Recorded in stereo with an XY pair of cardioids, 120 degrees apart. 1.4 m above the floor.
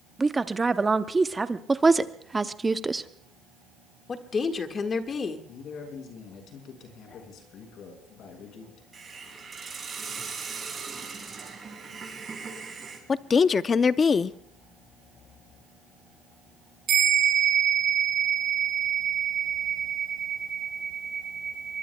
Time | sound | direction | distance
0.2 | a woman speaking | 15° right | 0.8 m
1.7 | a woman speaking | 15° right | 0.7 m
4.1 | a woman speaking | 40° left | 1.7 m
5.5 | a man speaking | 65° left | 5.5 m
8.9 | a hiss | 30° right | 6 m
13.1 | a woman speaking | 35° left | 0.6 m
16.9 | a bell | 55° right | 6 m